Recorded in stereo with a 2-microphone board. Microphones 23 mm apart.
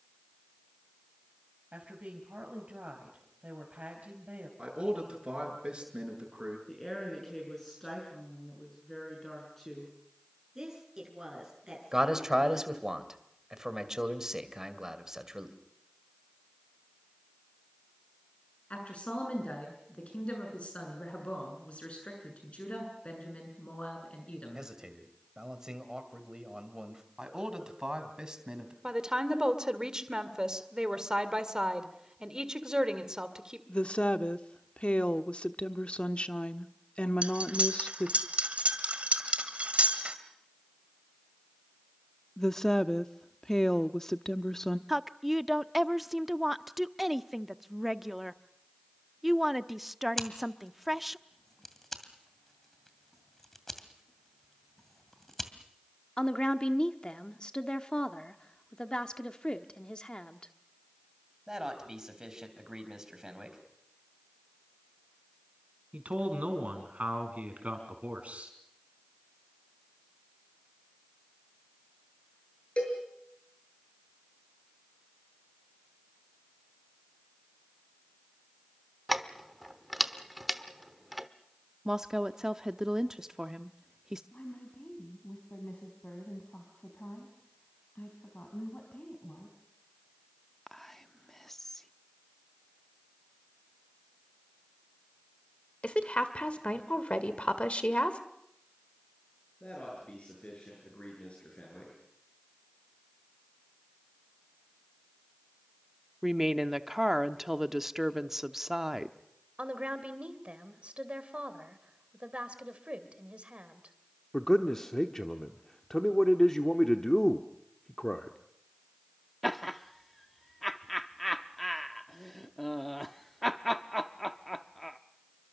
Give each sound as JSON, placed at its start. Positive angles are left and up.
{"t": 1.7, "sound": "a woman speaking", "side_deg": -65, "distance_m": 4.0}
{"t": 4.6, "sound": "a man speaking", "side_deg": -50, "distance_m": 8.5}
{"t": 6.7, "sound": "a woman speaking", "side_deg": 10, "distance_m": 6.5}
{"t": 10.6, "sound": "a woman speaking", "side_deg": -25, "distance_m": 9.0}
{"t": 11.9, "sound": "a man speaking", "side_deg": -25, "distance_m": 2.0}
{"t": 18.7, "sound": "a woman speaking", "side_deg": 55, "distance_m": 8.0}
{"t": 24.6, "sound": "a man speaking", "side_deg": -20, "distance_m": 2.5}
{"t": 27.2, "sound": "a man speaking", "side_deg": -30, "distance_m": 3.5}
{"t": 28.8, "sound": "a woman speaking", "side_deg": -30, "distance_m": 2.0}
{"t": 33.7, "sound": "a woman speaking", "side_deg": 50, "distance_m": 0.9}
{"t": 37.2, "sound": "cutlery clinking", "side_deg": -65, "distance_m": 1.8}
{"t": 42.4, "sound": "a woman speaking", "side_deg": 15, "distance_m": 0.6}
{"t": 44.9, "sound": "a woman speaking", "side_deg": -10, "distance_m": 0.6}
{"t": 50.2, "sound": "scissors", "side_deg": 10, "distance_m": 2.0}
{"t": 56.2, "sound": "a woman speaking", "side_deg": 35, "distance_m": 1.1}
{"t": 61.5, "sound": "a man speaking", "side_deg": -20, "distance_m": 4.0}
{"t": 65.9, "sound": "a man speaking", "side_deg": -70, "distance_m": 4.5}
{"t": 72.8, "sound": "a cowbell", "side_deg": 60, "distance_m": 6.0}
{"t": 79.1, "sound": "keys jangling", "side_deg": -5, "distance_m": 0.9}
{"t": 81.8, "sound": "a woman speaking", "side_deg": -25, "distance_m": 0.7}
{"t": 84.3, "sound": "a woman speaking", "side_deg": 80, "distance_m": 3.5}
{"t": 90.7, "sound": "whispering", "side_deg": 10, "distance_m": 0.7}
{"t": 95.8, "sound": "a woman speaking", "side_deg": 55, "distance_m": 1.6}
{"t": 99.6, "sound": "a man speaking", "side_deg": 55, "distance_m": 7.5}
{"t": 106.2, "sound": "a woman speaking", "side_deg": -15, "distance_m": 0.9}
{"t": 109.6, "sound": "a woman speaking", "side_deg": -55, "distance_m": 2.5}
{"t": 114.3, "sound": "a man speaking", "side_deg": 15, "distance_m": 1.0}
{"t": 119.4, "sound": "laughter", "side_deg": 0, "distance_m": 0.6}